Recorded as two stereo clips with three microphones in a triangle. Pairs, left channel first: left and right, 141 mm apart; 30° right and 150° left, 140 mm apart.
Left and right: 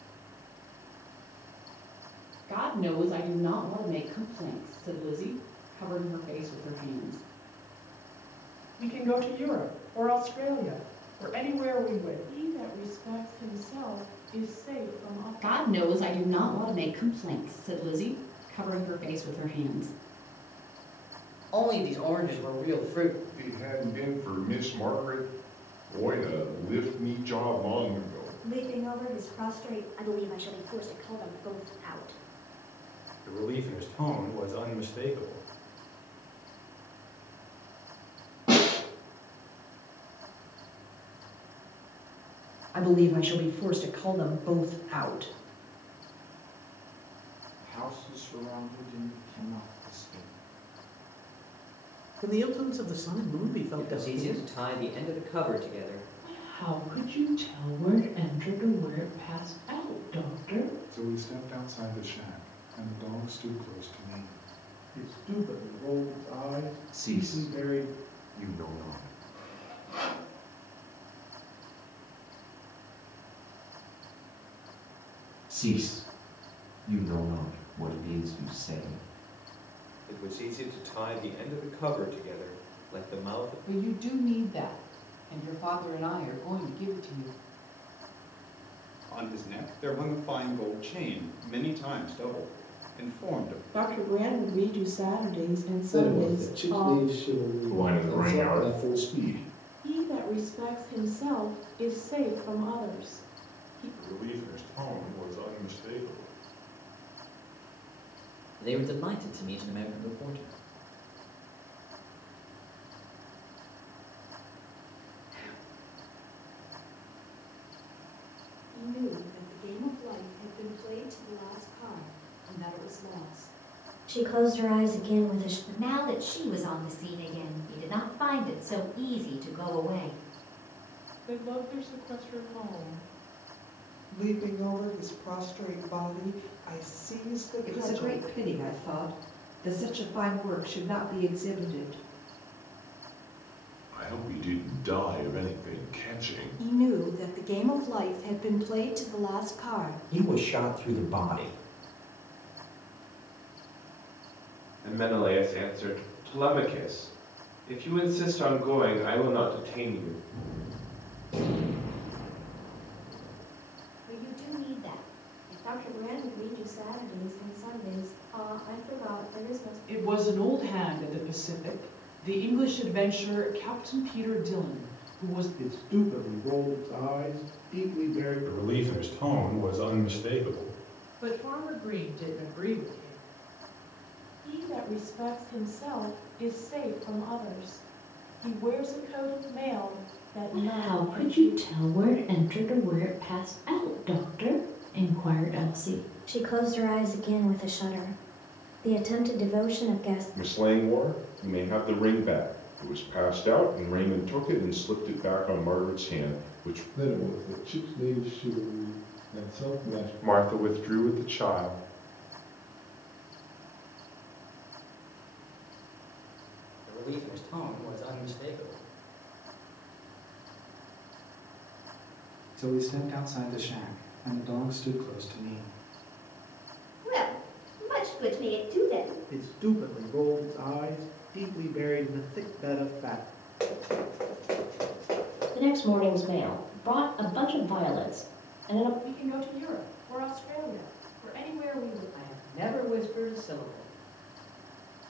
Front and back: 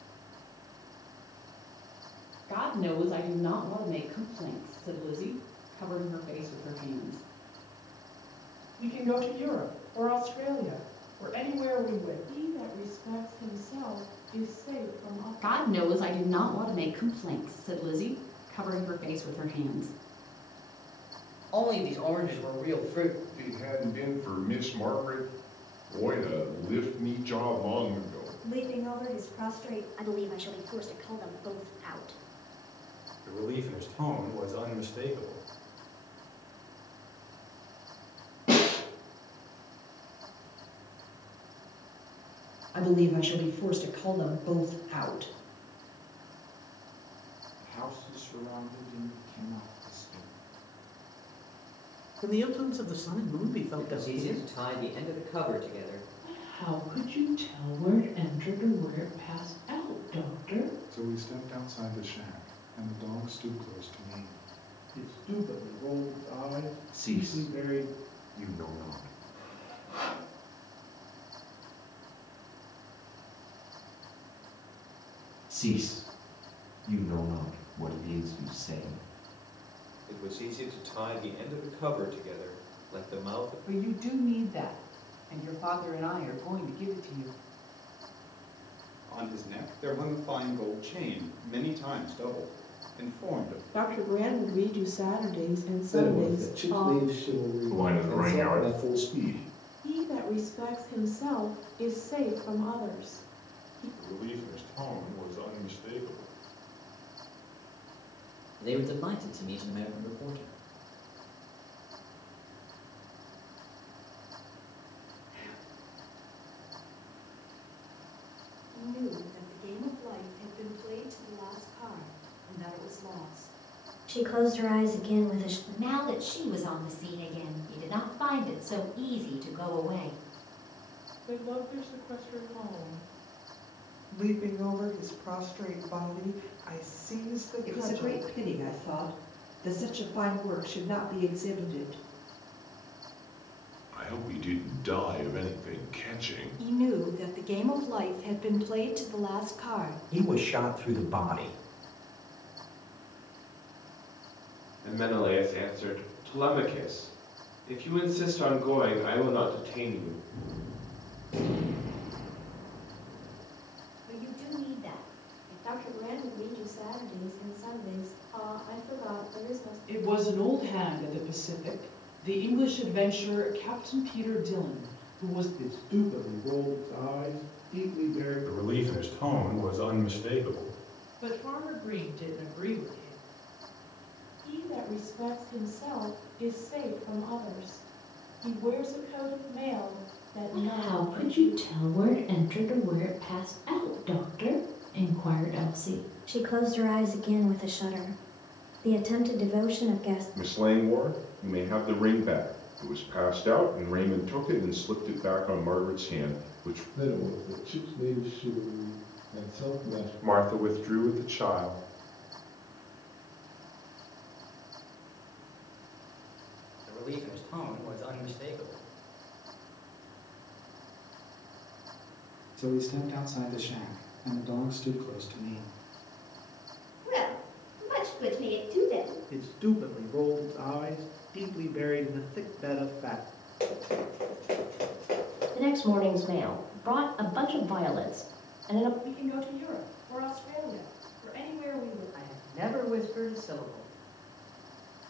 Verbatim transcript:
God knows I do not want to make complaints, said Lizzie, covering her face with her hands. We can go to Europe or Australia or anywhere we wish. He that respects himself is safe from all. God knows I do not want to make complaints, said Lizzie, covering her face with her hands. Only these oranges were real fruit. If it hadn't been for Miss Margaret, boy, to lift me job long ago. Leaping over his prostrate, I believe I shall be forced to call them both out. The relief in his tone was unmistakable. I believe I shall be forced to call them both out. The house is surrounded and cannot escape. Can the influence of the sun and moon be felt? It was easy to tie the end of the cover together. How could you tell where it entered or where it passed out, Doctor? So we stepped outside the shack, and the dog stood close to me. It stooped and rolled its eyes. Cease. Buried. You know not. Cease. You know not what it is you say. It was easy to tie the end of the cover together, like the mouth of... But you do need that, and your father and I are going to give it to you. On his neck, there hung a fine gold chain, many times doubled, and formed of... Doctor Grant would read you Saturdays and Sundays. The line is running out at full speed. He that respects himself is safe from others. The relief in his tone was unmistakable. They were delighted to meet an American reporter. He knew that the game of life had been played to the last card, and that it was lost. She closed her eyes again with a sh- Now that she was on the scene again, he did not find it so easy to go away. They loved their sequestered home. Leaping over his prostrate body, I seized the It cudgel. Was a great pity, I thought, that such a fine work should not be exhibited. I hope he didn't die of anything catching. He knew that the game of life had been played to the last card. He was shot through the body. And Menelaus answered, Telemachus, if you insist on going, I will not detain you. Doctor Grant would read you Saturdays and Sundays. Ah, uh, I forgot, there is no... It was an old hand in the Pacific, the English adventurer Captain Peter Dillon, who was... It stupidly rolled its eyes, deeply buried... The relief in his tone was unmistakable. But Farmer Green didn't agree with him. He that respects himself is safe from others. He wears a coat of mail that... How could you tell where it entered or where it passed out, Doctor? Inquired Elsie. She closed her eyes again with a shudder. The attempted devotion of guests... Miss Langmore, you may have the ring back. It was passed out, and Raymond took it and slipped it back on Margaret's hand, which... Then it was the chick's native chivalry and self-mastery. Martha withdrew with the child. The relief in his tone was unmistakable. So we stepped outside the shack, and the dog stood close to me. Well, much good may it do then. It stupidly rolled its eyes, deeply buried in a thick bed of fat. The next morning's mail brought a bunch of violets, and then we can go to Europe, or Australia, or anywhere we would. I have never whispered a syllable.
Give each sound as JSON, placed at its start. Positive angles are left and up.
{"t": 2.5, "sound": "a woman speaking", "azimuth_deg": -55, "distance_m": 1.6}
{"t": 8.8, "sound": "a woman speaking", "azimuth_deg": 5, "distance_m": 2.0}
{"t": 12.3, "sound": "a woman speaking", "azimuth_deg": -5, "distance_m": 1.7}
{"t": 15.4, "sound": "a woman speaking", "azimuth_deg": -80, "distance_m": 1.4}
{"t": 21.5, "sound": "a man speaking", "azimuth_deg": 25, "distance_m": 1.2}
{"t": 23.3, "sound": "a man speaking", "azimuth_deg": -65, "distance_m": 1.3}
{"t": 28.4, "sound": "a woman speaking", "azimuth_deg": -15, "distance_m": 1.8}
{"t": 30.0, "sound": "a woman speaking", "azimuth_deg": -135, "distance_m": 0.8}
{"t": 33.3, "sound": "a man speaking", "azimuth_deg": 135, "distance_m": 0.9}
{"t": 38.5, "sound": "a snare drum", "azimuth_deg": -30, "distance_m": 2.5}
{"t": 42.7, "sound": "a woman speaking", "azimuth_deg": -15, "distance_m": 1.3}
{"t": 47.6, "sound": "a man speaking", "azimuth_deg": -45, "distance_m": 2.5}
{"t": 52.2, "sound": "a man speaking", "azimuth_deg": -70, "distance_m": 0.8}
{"t": 53.8, "sound": "a man speaking", "azimuth_deg": -10, "distance_m": 0.9}
{"t": 56.2, "sound": "a woman speaking", "azimuth_deg": -30, "distance_m": 2.5}
{"t": 60.9, "sound": "a man speaking", "azimuth_deg": -145, "distance_m": 0.9}
{"t": 64.9, "sound": "a man speaking", "azimuth_deg": -10, "distance_m": 1.5}
{"t": 66.9, "sound": "a man speaking", "azimuth_deg": -85, "distance_m": 0.8}
{"t": 69.3, "sound": "sawing", "azimuth_deg": 5, "distance_m": 2.0}
{"t": 75.5, "sound": "a man speaking", "azimuth_deg": -45, "distance_m": 2.5}
{"t": 80.1, "sound": "a man speaking", "azimuth_deg": 155, "distance_m": 0.9}
{"t": 83.7, "sound": "a woman speaking", "azimuth_deg": 40, "distance_m": 1.4}
{"t": 89.1, "sound": "a man speaking", "azimuth_deg": 160, "distance_m": 0.9}
{"t": 93.7, "sound": "a woman speaking", "azimuth_deg": -50, "distance_m": 1.7}
{"t": 95.9, "sound": "a man speaking", "azimuth_deg": 90, "distance_m": 1.3}
{"t": 97.7, "sound": "a man speaking", "azimuth_deg": 50, "distance_m": 0.9}
{"t": 99.8, "sound": "a woman speaking", "azimuth_deg": -75, "distance_m": 0.9}
{"t": 104.0, "sound": "a man speaking", "azimuth_deg": -40, "distance_m": 1.0}
{"t": 108.6, "sound": "a man speaking", "azimuth_deg": 20, "distance_m": 1.0}
{"t": 115.3, "sound": "whispering", "azimuth_deg": -10, "distance_m": 2.5}
{"t": 118.7, "sound": "a woman speaking", "azimuth_deg": 130, "distance_m": 1.1}
{"t": 124.1, "sound": "a woman speaking", "azimuth_deg": -110, "distance_m": 1.4}
{"t": 125.7, "sound": "a woman speaking", "azimuth_deg": 20, "distance_m": 2.0}
{"t": 131.3, "sound": "a woman speaking", "azimuth_deg": 0, "distance_m": 1.3}
{"t": 134.1, "sound": "a woman speaking", "azimuth_deg": 80, "distance_m": 1.0}
{"t": 137.6, "sound": "a woman speaking", "azimuth_deg": -15, "distance_m": 2.5}
{"t": 143.9, "sound": "a man speaking", "azimuth_deg": -120, "distance_m": 1.0}
{"t": 146.6, "sound": "a woman speaking", "azimuth_deg": 85, "distance_m": 0.9}
{"t": 150.1, "sound": "a man speaking", "azimuth_deg": 80, "distance_m": 1.7}
{"t": 154.8, "sound": "a man speaking", "azimuth_deg": -15, "distance_m": 2.0}
{"t": 160.3, "sound": "a gunshot", "azimuth_deg": -30, "distance_m": 2.5}
{"t": 164.1, "sound": "a woman speaking", "azimuth_deg": 40, "distance_m": 1.7}
{"t": 165.6, "sound": "a woman speaking", "azimuth_deg": -35, "distance_m": 1.5}
{"t": 169.9, "sound": "a woman speaking", "azimuth_deg": -10, "distance_m": 2.5}
{"t": 175.6, "sound": "a man speaking", "azimuth_deg": -20, "distance_m": 2.5}
{"t": 178.4, "sound": "a man speaking", "azimuth_deg": -50, "distance_m": 1.8}
{"t": 181.2, "sound": "a woman speaking", "azimuth_deg": -20, "distance_m": 1.7}
{"t": 184.4, "sound": "a woman speaking", "azimuth_deg": -5, "distance_m": 2.5}
{"t": 190.5, "sound": "a woman speaking", "azimuth_deg": -25, "distance_m": 1.0}
{"t": 196.3, "sound": "a woman speaking", "azimuth_deg": 170, "distance_m": 0.9}
{"t": 200.3, "sound": "a man speaking", "azimuth_deg": 110, "distance_m": 1.0}
{"t": 206.9, "sound": "a man speaking", "azimuth_deg": -55, "distance_m": 2.0}
{"t": 210.2, "sound": "a man speaking", "azimuth_deg": 145, "distance_m": 0.8}
{"t": 216.9, "sound": "a man speaking", "azimuth_deg": 45, "distance_m": 1.1}
{"t": 222.6, "sound": "a man speaking", "azimuth_deg": -10, "distance_m": 2.0}
{"t": 227.0, "sound": "a woman speaking", "azimuth_deg": -40, "distance_m": 2.5}
{"t": 229.3, "sound": "a man speaking", "azimuth_deg": -100, "distance_m": 0.8}
{"t": 233.6, "sound": "running footsteps", "azimuth_deg": -5, "distance_m": 2.5}
{"t": 235.6, "sound": "a woman speaking", "azimuth_deg": 75, "distance_m": 1.2}
{"t": 239.0, "sound": "a woman speaking", "azimuth_deg": -30, "distance_m": 2.5}
{"t": 242.1, "sound": "a man speaking", "azimuth_deg": 95, "distance_m": 1.3}